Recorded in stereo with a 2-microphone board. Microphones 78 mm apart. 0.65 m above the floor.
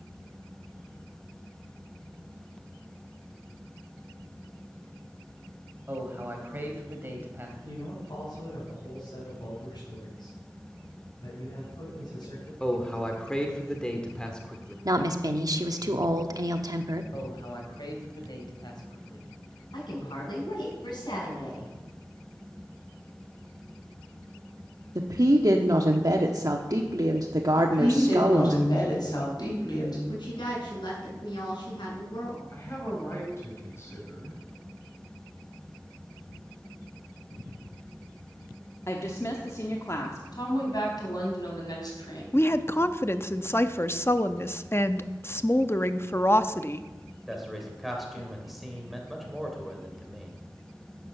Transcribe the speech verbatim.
Oh, how I crave for the days past. So you want to follow someone with a whole set of all your stories that you have put into circuit. Oh, how I crave for the day to pass quickly. Not Miss Benny, she was too old and ill-tempered. Oh, how I crave for the day to pass quickly. I can hardly wait for Saturday. The pea did not embed itself deeply into the gardener's skull. Did not embed itself deeply into. When she died, she left me all she had in the world. I have a right to consider. I've dismissed the senior class. Tom went back to London on the next train. We had confidence in Cypher's sullenness and smoldering ferocity. Desiree's costume and scene meant much more to her than to me.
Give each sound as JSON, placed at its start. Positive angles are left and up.
{"t": 5.9, "sound": "a man speaking", "side_deg": -25, "distance_m": 3.0}
{"t": 7.6, "sound": "a man speaking", "side_deg": 70, "distance_m": 5.0}
{"t": 12.6, "sound": "a man speaking", "side_deg": 10, "distance_m": 1.4}
{"t": 14.8, "sound": "a woman speaking", "side_deg": -55, "distance_m": 1.0}
{"t": 17.1, "sound": "a man speaking", "side_deg": 65, "distance_m": 3.0}
{"t": 19.7, "sound": "a woman speaking", "side_deg": 75, "distance_m": 6.0}
{"t": 24.9, "sound": "a woman speaking", "side_deg": -50, "distance_m": 0.9}
{"t": 27.6, "sound": "a woman speaking", "side_deg": 60, "distance_m": 5.0}
{"t": 30.1, "sound": "a woman speaking", "side_deg": 85, "distance_m": 6.5}
{"t": 32.5, "sound": "a man speaking", "side_deg": 35, "distance_m": 5.0}
{"t": 38.9, "sound": "a woman speaking", "side_deg": 40, "distance_m": 1.1}
{"t": 40.3, "sound": "a woman speaking", "side_deg": 60, "distance_m": 4.5}
{"t": 42.3, "sound": "a woman speaking", "side_deg": 35, "distance_m": 0.6}
{"t": 47.3, "sound": "a man speaking", "side_deg": 0, "distance_m": 3.0}